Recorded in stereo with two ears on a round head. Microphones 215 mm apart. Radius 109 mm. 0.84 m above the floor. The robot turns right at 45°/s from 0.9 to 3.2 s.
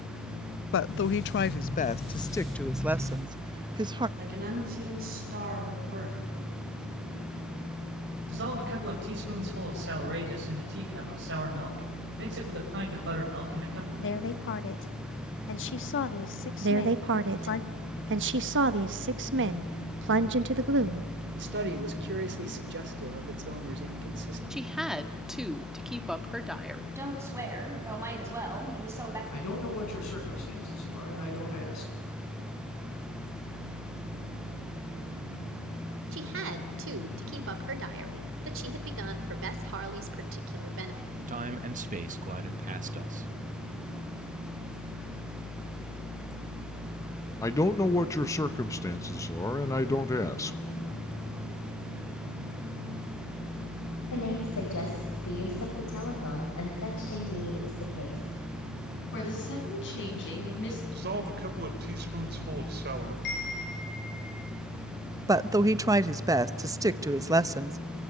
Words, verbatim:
But though he tried his best to stick to his lessons, his heart I can never see the star of the bird. Dissolve a couple of teaspoons full of saleratus in a teacup of sour milk. Mix it with a pint of buttered milk and a cup of... There they parted, and she saw these six there men... There they parted, and she saw these six men plunge into the gloom. The study was curiously suggestive of its owner's inconsistency. She had, too, to keep up her diary. Don't swear, though might as well. We so that... I don't know what your circumstances are, and I don't ask. She had, too, to keep up her diary, that she had begun for Bess Harley's particular benefit. Time and space glided past us. I don't know what your circumstances are, and I don't ask. The name suggested the use of the telephone, and such indeed is the case. For the sudden changing of Miss... Dissolve a couple of teaspoons full of celery. But though he tried his best to stick to his lessons,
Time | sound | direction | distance
0.7 | a woman speaking | 100° left | 0.5 m
4.2 | a woman speaking | 40° right (ahead or behind) | 6.5 m
8.3 | a man speaking | 45° right (ahead or behind) | 5 m
14.0 | a woman speaking | 55° left (ahead or behind) | 1.4 m
16.6 | a woman speaking | 50° right (ahead or behind) | 1.2 m
21.4 | a man speaking | 50° right (ahead or behind) | 3.5 m
24.5 | a woman speaking | centre (ahead or behind) | 1.6 m
26.9 | a woman speaking | 10° right (ahead or behind) | 5.5 m
29.3 | a man speaking | 85° left | 9.5 m
36.1 | a woman speaking | 60° right (ahead or behind) | 3 m
41.3 | a man speaking | 35° right (ahead or behind) | 0.9 m
47.4 | a man speaking | 15° left (ahead or behind) | 0.9 m
54.1 | a woman speaking | 65° left (ahead or behind) | 5 m
59.1 | a woman speaking | 50° left (ahead or behind) | 8 m
60.9 | a man speaking | 45° right (ahead or behind) | 4 m
63.2 | a chime | 45° left (ahead or behind) | 7.5 m
65.3 | a woman speaking | 15° right (ahead or behind) | 0.7 m